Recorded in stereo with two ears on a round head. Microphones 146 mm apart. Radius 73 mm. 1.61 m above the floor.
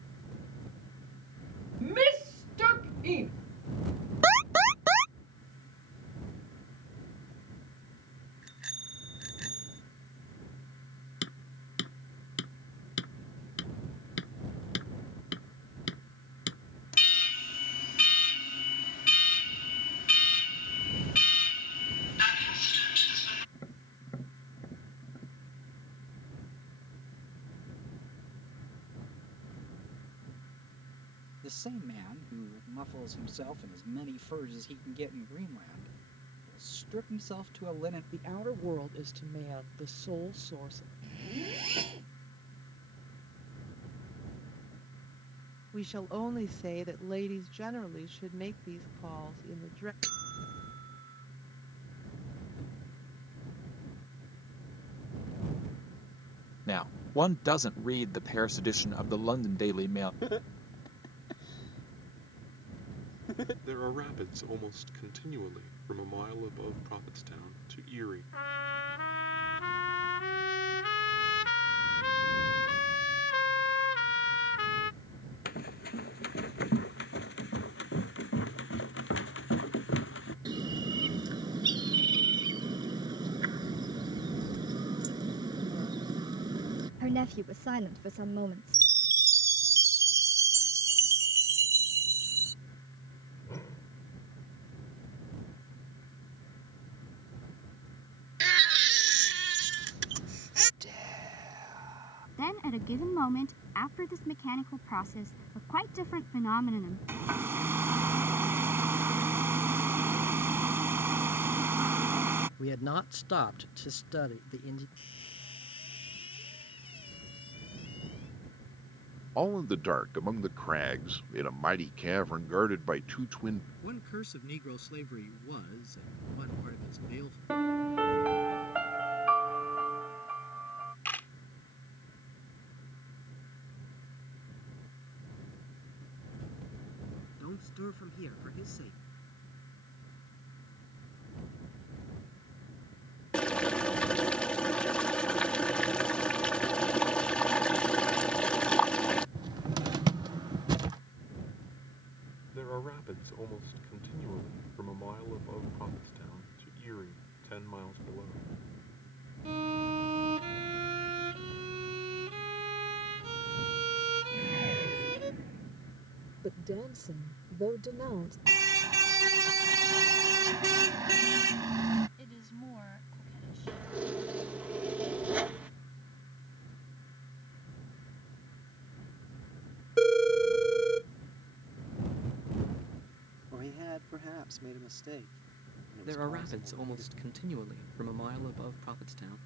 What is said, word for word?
Mister P. The same man who muffles himself in as many furs as he can get in Greenland will strip himself to a linen. The outer world is to man the sole source of... We shall only say that ladies generally should make these calls in the dress. Now, one doesn't read the Paris edition of the London Daily Mail. There are rapids almost continually from a mile above Prophetstown to Erie. Her nephew was silent for some moments. Then, at a given moment, after this mechanical process, a quite different phenomenon. We had not stopped to study the Indian. All in the dark among the crags, in a mighty cavern guarded by two twin... One curse of Negro slavery was, and one part of its baleful... Don't stir from here, for his sake. There are rapids almost continually from a mile above Prophetstown to Erie, ten miles below. But dancing, though denounced, it is more coquettish. Or he had perhaps made a mistake. There are rapids almost continually from a mile above Prophetstown.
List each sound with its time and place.
1.8 s a shout: 50° right (ahead or behind)
4.2 s an alarm: 15° right (ahead or behind)
8.4 s a bicycle bell: 5° right (ahead or behind)
11.2 s hammering: 80° left
16.9 s an alarm: 55° left (ahead or behind)
23.6 s tapping: 20° left (ahead or behind)
31.4 s a man speaking: 35° right (ahead or behind)
38.1 s a woman speaking: 35° right (ahead or behind)
41.0 s a zipper: 30° right (ahead or behind)
45.7 s a woman speaking: centre (ahead or behind)
50.0 s a buzzer: 55° right (ahead or behind)
56.7 s a man speaking: 20° left (ahead or behind)
60.2 s laughter: 25° left (ahead or behind)
63.6 s a man speaking: 70° right (ahead or behind)
68.3 s a trumpet: 80° left
75.5 s running footsteps: 55° left (ahead or behind); by 80.3 s 75° left (ahead or behind)
80.5 s a bird: 25° right (ahead or behind)
87.0 s a woman speaking: 60° right (ahead or behind)
88.7 s a chime: 15° right (ahead or behind)
93.5 s a whoosh: 15° left (ahead or behind)
98.4 s a baby crying: 70° right (ahead or behind)
100.8 s whispering: 25° right (ahead or behind)
102.4 s a woman speaking: 15° left (ahead or behind)
107.1 s a hair dryer: 15° right (ahead or behind)
112.6 s a man speaking: 80° left
115.0 s a squeak: 35° left (ahead or behind)
119.3 s a man speaking: 5° right (ahead or behind)
123.8 s a man speaking: 60° left (ahead or behind)
127.5 s a piano: 10° right (ahead or behind)
131.1 s a camera shutter: 10° left (ahead or behind)
137.4 s a man speaking: 80° left
143.3 s boiling: 5° left (ahead or behind)
149.3 s a cupboard door: 25° right (ahead or behind)
152.5 s a man speaking: 10° left (ahead or behind)
159.4 s a violin: 35° right (ahead or behind)
164.3 s a whoosh: 60° right (ahead or behind)
166.4 s a woman speaking: 25° right (ahead or behind)
168.5 s a car horn: 20° right (ahead or behind)
172.2 s a woman speaking: centre (ahead or behind)
173.7 s keys jangling: 10° right (ahead or behind)
180.0 s a phone ringing: centre (ahead or behind)
183.5 s a man speaking: 25° right (ahead or behind)
186.1 s a man speaking: 60° right (ahead or behind)